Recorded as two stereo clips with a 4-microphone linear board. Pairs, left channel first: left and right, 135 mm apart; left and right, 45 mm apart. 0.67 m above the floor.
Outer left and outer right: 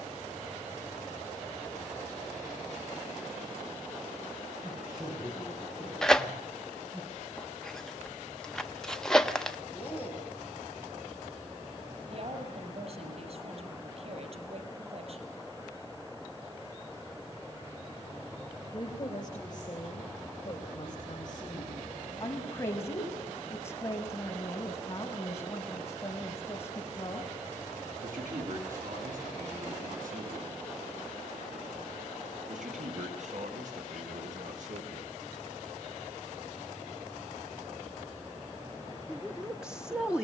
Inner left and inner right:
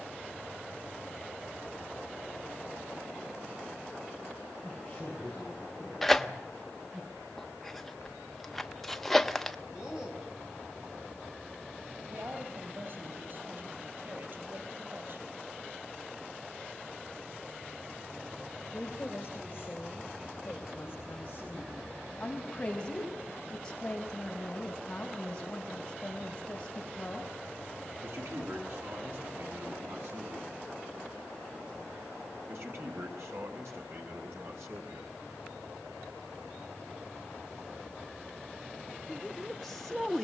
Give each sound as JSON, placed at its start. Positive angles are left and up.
{"t": 4.6, "sound": "a man speaking", "side_deg": -15, "distance_m": 9.5}
{"t": 6.0, "sound": "tearing paper", "side_deg": 5, "distance_m": 0.9}
{"t": 9.7, "sound": "a man speaking", "side_deg": -10, "distance_m": 6.0}
{"t": 12.1, "sound": "a woman speaking", "side_deg": -50, "distance_m": 5.0}
{"t": 18.6, "sound": "a woman speaking", "side_deg": 35, "distance_m": 3.5}
{"t": 22.2, "sound": "a woman speaking", "side_deg": 20, "distance_m": 4.0}
{"t": 28.0, "sound": "a man speaking", "side_deg": -85, "distance_m": 7.5}
{"t": 32.5, "sound": "a man speaking", "side_deg": -70, "distance_m": 2.5}
{"t": 39.1, "sound": "a woman speaking", "side_deg": -5, "distance_m": 0.8}